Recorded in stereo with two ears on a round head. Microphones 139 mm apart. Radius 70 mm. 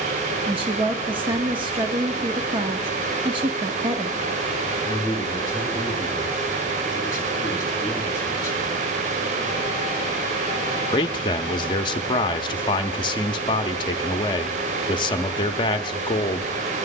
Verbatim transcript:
And she woke, the sun was struggling through the clouds, and she felt better. I really hope so. I really hope so. Great then was their surprise to find Cassim's body taken away, with some of their bags of gold.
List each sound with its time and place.
0.5 s a woman speaking: 35° right (ahead or behind), 0.9 m
4.8 s a man speaking: 20° left (ahead or behind), 5.5 m
10.9 s a man speaking: 30° left (ahead or behind), 0.8 m